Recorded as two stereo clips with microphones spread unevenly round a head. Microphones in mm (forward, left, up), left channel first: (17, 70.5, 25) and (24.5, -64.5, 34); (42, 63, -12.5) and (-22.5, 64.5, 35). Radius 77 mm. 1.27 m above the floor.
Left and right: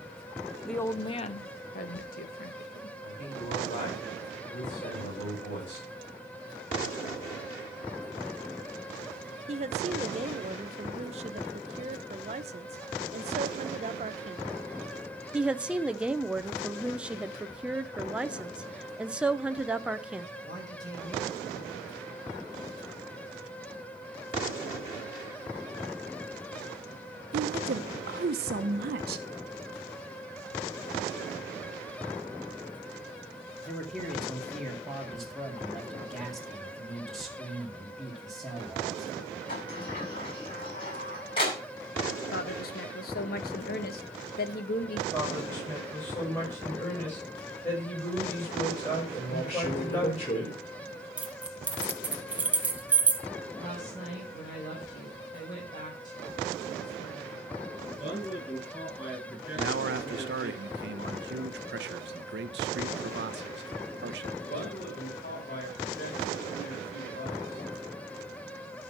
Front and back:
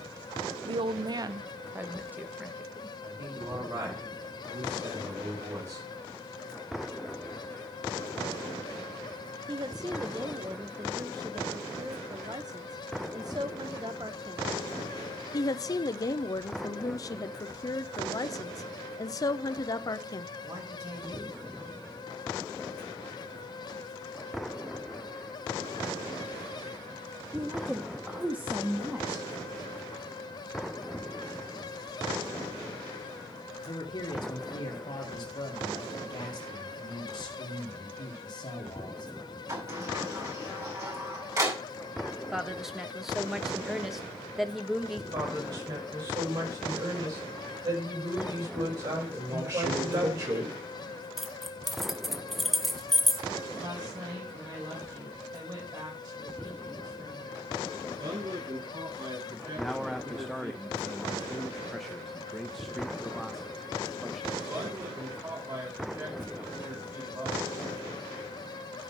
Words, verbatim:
The old man, cried Matthew frantically. I think you are right. I said in a low voice. He had seen the game order from whom should have procured her license, and so hurried up our camp. He had seen the game warden from whom she had procured her license, and so hunted up our camp. Why did you You like him oh so much. There were periods when fear clogged his throat and left him gasping, and he would scream and beat the cell walls. Father De Smet was so much in earnest that he boomed these Father De Smet was so much in earnest that he boomed these words out and quite productive. Last night when I left you, I went back to Unwood and caught by a projectile. An hour after starting, it came on huge pressures and great street crevasses. Unwood and caught by a projectile.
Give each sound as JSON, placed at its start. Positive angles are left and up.
{"t": 0.7, "sound": "a woman speaking", "azimuth_deg": 175, "distance_m": 0.7}
{"t": 3.0, "sound": "a man speaking", "azimuth_deg": 150, "distance_m": 6.0}
{"t": 9.5, "sound": "a woman speaking", "azimuth_deg": -135, "distance_m": 0.6}
{"t": 15.3, "sound": "a woman speaking", "azimuth_deg": -5, "distance_m": 0.6}
{"t": 20.4, "sound": "a man speaking", "azimuth_deg": 155, "distance_m": 5.0}
{"t": 27.3, "sound": "a woman speaking", "azimuth_deg": -95, "distance_m": 0.9}
{"t": 33.6, "sound": "a man speaking", "azimuth_deg": 5, "distance_m": 2.5}
{"t": 39.5, "sound": "a sliding door", "azimuth_deg": 150, "distance_m": 5.0}
{"t": 42.3, "sound": "a woman speaking", "azimuth_deg": 90, "distance_m": 1.5}
{"t": 45.1, "sound": "a woman speaking", "azimuth_deg": 170, "distance_m": 7.5}
{"t": 49.1, "sound": "a man speaking", "azimuth_deg": 145, "distance_m": 5.0}
{"t": 51.2, "sound": "keys jangling", "azimuth_deg": -160, "distance_m": 0.5}
{"t": 53.6, "sound": "a woman speaking", "azimuth_deg": 160, "distance_m": 5.0}
{"t": 57.9, "sound": "a man speaking", "azimuth_deg": -170, "distance_m": 7.5}
{"t": 59.5, "sound": "a man speaking", "azimuth_deg": -100, "distance_m": 0.7}
{"t": 64.4, "sound": "a man speaking", "azimuth_deg": 140, "distance_m": 5.0}